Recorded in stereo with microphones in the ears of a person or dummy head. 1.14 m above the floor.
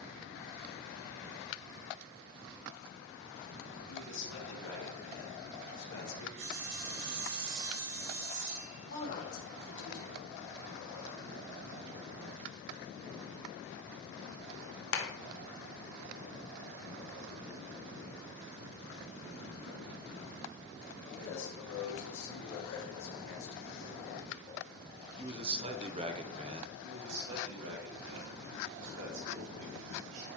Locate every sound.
3.9 s a man speaking: 80° left, 4 m; by 6.3 s 65° left (ahead or behind), 1.9 m
6.4 s sawing: 85° right, 3.5 m
8.9 s a woman speaking: 80° left, 3.5 m
14.9 s a clap: 60° left (ahead or behind), 1.2 m
21.1 s a man speaking: 70° left (ahead or behind), 1.7 m
25.2 s a man speaking: 30° right (ahead or behind), 0.8 m
26.8 s a man speaking: 70° right (ahead or behind), 2 m